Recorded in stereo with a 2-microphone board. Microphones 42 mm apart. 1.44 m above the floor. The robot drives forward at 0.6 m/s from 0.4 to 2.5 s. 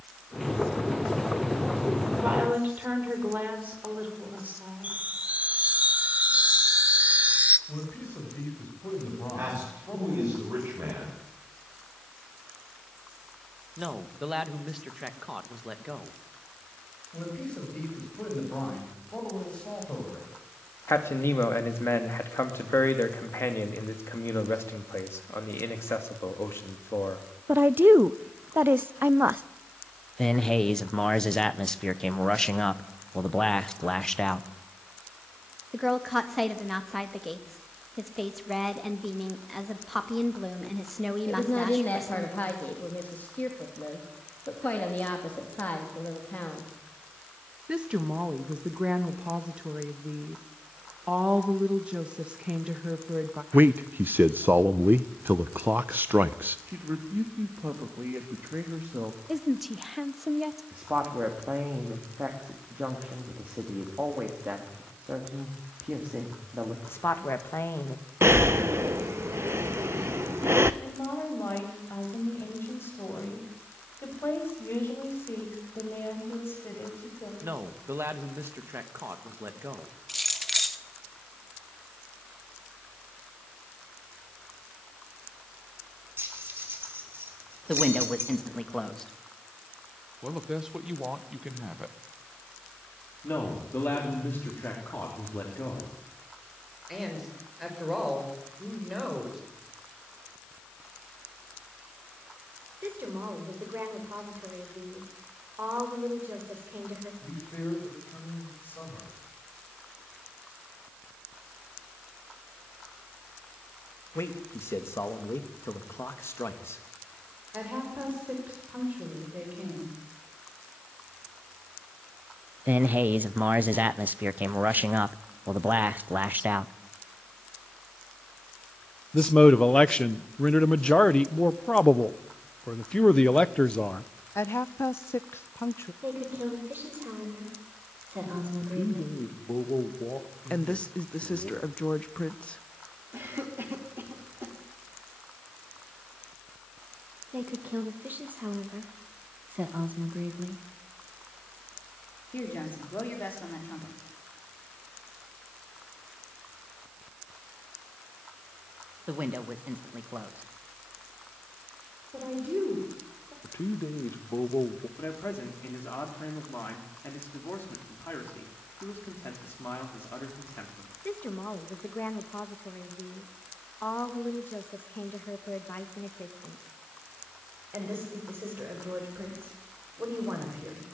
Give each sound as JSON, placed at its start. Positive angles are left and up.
{"t": 2.2, "sound": "a woman speaking", "side_deg": -40, "distance_m": 5.5}
{"t": 4.8, "sound": "a chime", "side_deg": -35, "distance_m": 0.8}
{"t": 7.7, "sound": "a man speaking", "side_deg": 50, "distance_m": 6.0}
{"t": 9.3, "sound": "a man speaking", "side_deg": -85, "distance_m": 7.0}
{"t": 13.8, "sound": "a man speaking", "side_deg": -10, "distance_m": 1.5}
{"t": 17.1, "sound": "a man speaking", "side_deg": 25, "distance_m": 8.5}
{"t": 20.9, "sound": "a man speaking", "side_deg": 75, "distance_m": 2.5}
{"t": 27.5, "sound": "a woman speaking", "side_deg": -55, "distance_m": 0.6}
{"t": 30.2, "sound": "a man speaking", "side_deg": 15, "distance_m": 1.1}
{"t": 35.7, "sound": "a woman speaking", "side_deg": 0, "distance_m": 2.0}
{"t": 41.3, "sound": "a woman speaking", "side_deg": 40, "distance_m": 3.0}
{"t": 47.7, "sound": "a woman speaking", "side_deg": -25, "distance_m": 1.3}
{"t": 53.5, "sound": "a man speaking", "side_deg": -50, "distance_m": 0.6}
{"t": 56.7, "sound": "a woman speaking", "side_deg": -60, "distance_m": 1.9}
{"t": 59.3, "sound": "a woman speaking", "side_deg": -5, "distance_m": 0.9}
{"t": 60.7, "sound": "a woman speaking", "side_deg": -40, "distance_m": 2.5}
{"t": 66.9, "sound": "a woman speaking", "side_deg": 70, "distance_m": 2.0}
{"t": 68.2, "sound": "breathing", "side_deg": -85, "distance_m": 0.9}
{"t": 70.8, "sound": "a woman speaking", "side_deg": 65, "distance_m": 6.5}
{"t": 77.4, "sound": "a man speaking", "side_deg": -70, "distance_m": 1.8}
{"t": 80.1, "sound": "keys jangling", "side_deg": 5, "distance_m": 1.2}
{"t": 86.2, "sound": "keys jangling", "side_deg": -60, "distance_m": 3.0}
{"t": 87.7, "sound": "a woman speaking", "side_deg": 10, "distance_m": 1.8}
{"t": 90.2, "sound": "a woman speaking", "side_deg": -15, "distance_m": 1.4}
{"t": 93.2, "sound": "a man speaking", "side_deg": 55, "distance_m": 3.5}
{"t": 96.9, "sound": "a man speaking", "side_deg": -5, "distance_m": 6.5}
{"t": 102.8, "sound": "a woman speaking", "side_deg": -55, "distance_m": 5.0}
{"t": 107.2, "sound": "a man speaking", "side_deg": 55, "distance_m": 7.5}
{"t": 114.2, "sound": "a man speaking", "side_deg": 85, "distance_m": 2.0}
{"t": 117.5, "sound": "a woman speaking", "side_deg": -40, "distance_m": 5.0}
{"t": 122.7, "sound": "a man speaking", "side_deg": -45, "distance_m": 0.7}
{"t": 129.1, "sound": "a man speaking", "side_deg": 20, "distance_m": 0.8}
{"t": 134.3, "sound": "a woman speaking", "side_deg": 75, "distance_m": 0.7}
{"t": 136.0, "sound": "a woman speaking", "side_deg": -50, "distance_m": 6.0}
{"t": 138.6, "sound": "a man speaking", "side_deg": 50, "distance_m": 1.6}
{"t": 140.5, "sound": "a woman speaking", "side_deg": 30, "distance_m": 0.8}
{"t": 143.1, "sound": "a cough", "side_deg": -60, "distance_m": 4.0}
{"t": 147.3, "sound": "a woman speaking", "side_deg": -45, "distance_m": 2.0}
{"t": 152.3, "sound": "a woman speaking", "side_deg": 50, "distance_m": 4.5}
{"t": 159.1, "sound": "a woman speaking", "side_deg": -40, "distance_m": 1.6}
{"t": 162.1, "sound": "a woman speaking", "side_deg": -45, "distance_m": 4.5}
{"t": 163.4, "sound": "a man speaking", "side_deg": 70, "distance_m": 1.4}
{"t": 165.0, "sound": "a man speaking", "side_deg": 60, "distance_m": 3.0}
{"t": 171.1, "sound": "a woman speaking", "side_deg": 45, "distance_m": 2.0}
{"t": 177.7, "sound": "a woman speaking", "side_deg": -65, "distance_m": 7.0}